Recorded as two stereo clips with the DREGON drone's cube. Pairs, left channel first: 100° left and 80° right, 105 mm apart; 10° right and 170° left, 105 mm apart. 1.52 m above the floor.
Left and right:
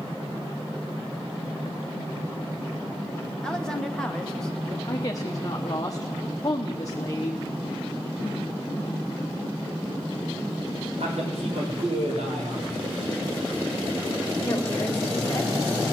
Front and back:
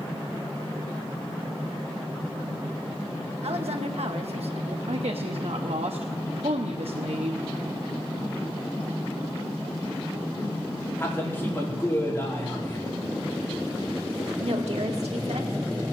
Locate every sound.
3.4 s a woman speaking: 175° right, 1.6 m
4.9 s a woman speaking: 155° left, 1.0 m
11.0 s a man speaking: 80° right, 5 m
14.4 s a woman speaking: 170° left, 2.5 m